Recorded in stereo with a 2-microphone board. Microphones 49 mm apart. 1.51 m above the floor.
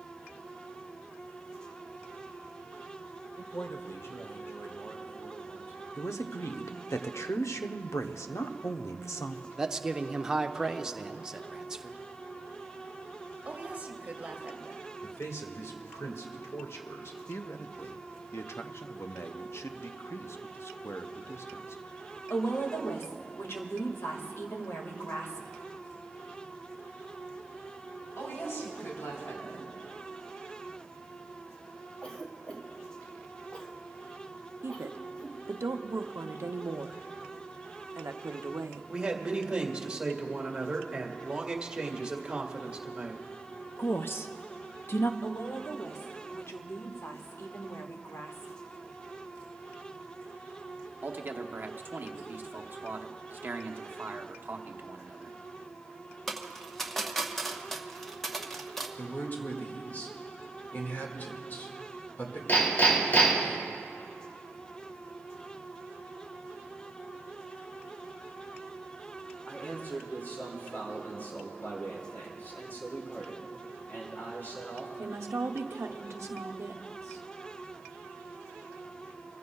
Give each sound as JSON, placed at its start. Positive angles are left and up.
{"t": 3.4, "sound": "a man speaking", "side_deg": 60, "distance_m": 0.7}
{"t": 6.0, "sound": "a man speaking", "side_deg": 75, "distance_m": 0.8}
{"t": 9.6, "sound": "a man speaking", "side_deg": -15, "distance_m": 0.6}
{"t": 13.4, "sound": "a woman speaking", "side_deg": -30, "distance_m": 1.5}
{"t": 15.0, "sound": "a man speaking", "side_deg": 70, "distance_m": 1.8}
{"t": 17.3, "sound": "a man speaking", "side_deg": 60, "distance_m": 0.7}
{"t": 22.3, "sound": "a woman speaking", "side_deg": 65, "distance_m": 1.9}
{"t": 28.2, "sound": "a woman speaking", "side_deg": 65, "distance_m": 4.5}
{"t": 32.0, "sound": "a cough", "side_deg": 20, "distance_m": 2.5}
{"t": 34.6, "sound": "a woman speaking", "side_deg": -70, "distance_m": 0.7}
{"t": 38.9, "sound": "a man speaking", "side_deg": -20, "distance_m": 1.7}
{"t": 43.8, "sound": "a woman speaking", "side_deg": 55, "distance_m": 0.5}
{"t": 45.2, "sound": "a woman speaking", "side_deg": 65, "distance_m": 1.4}
{"t": 51.0, "sound": "a man speaking", "side_deg": -45, "distance_m": 1.0}
{"t": 56.3, "sound": "a dropped coin", "side_deg": 5, "distance_m": 1.0}
{"t": 59.0, "sound": "a man speaking", "side_deg": 40, "distance_m": 1.9}
{"t": 62.5, "sound": "hammering", "side_deg": 45, "distance_m": 2.0}
{"t": 69.5, "sound": "a man speaking", "side_deg": 40, "distance_m": 4.0}
{"t": 75.0, "sound": "a woman speaking", "side_deg": -75, "distance_m": 0.8}